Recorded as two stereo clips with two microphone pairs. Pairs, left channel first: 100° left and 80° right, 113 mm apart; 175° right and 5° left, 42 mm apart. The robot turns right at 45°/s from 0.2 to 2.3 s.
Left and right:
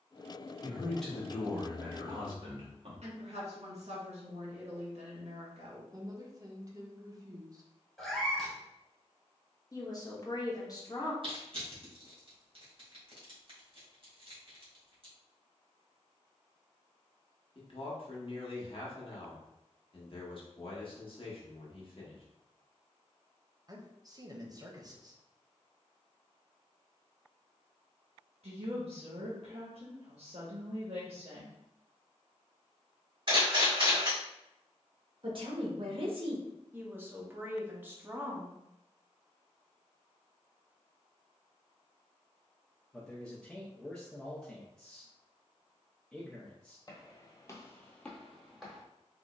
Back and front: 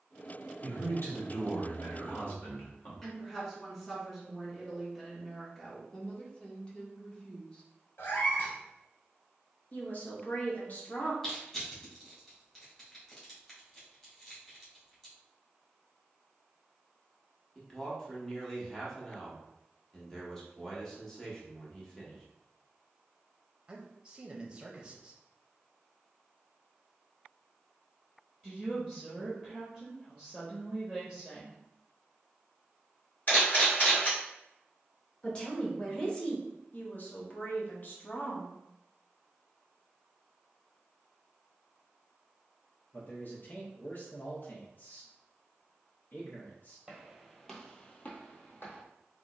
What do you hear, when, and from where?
0.6 s a man speaking: 165° left, 1.6 m; by 2.9 s 115° right, 1.6 m
3.0 s a woman speaking: 95° right, 1.8 m
5.9 s a woman speaking: 120° right, 0.8 m
8.0 s a cat meowing: 170° right, 1.3 m
9.7 s a woman speaking: 145° left, 1.0 m
11.2 s crushing: 100° right, 1.6 m
17.6 s a man speaking: 105° left, 1.2 m
23.7 s a man speaking: 50° right, 0.7 m
28.4 s a woman speaking: 95° right, 1.0 m
33.3 s a camera shutter: 125° right, 1.9 m
35.2 s a woman speaking: 110° right, 1.2 m
36.7 s a woman speaking: 150° right, 0.9 m
42.9 s a man speaking: straight behind, 0.7 m
46.9 s footsteps: 65° left, 1.2 m; by 48.8 s 165° right, 1.5 m